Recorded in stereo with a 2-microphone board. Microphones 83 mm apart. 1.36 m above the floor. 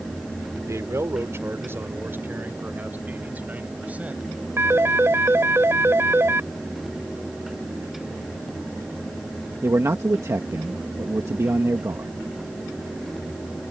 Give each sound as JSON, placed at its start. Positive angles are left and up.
{"t": 0.6, "sound": "a man speaking", "side_deg": -40}
{"t": 4.6, "sound": "a phone ringing", "side_deg": -30}
{"t": 9.6, "sound": "a man speaking", "side_deg": -35}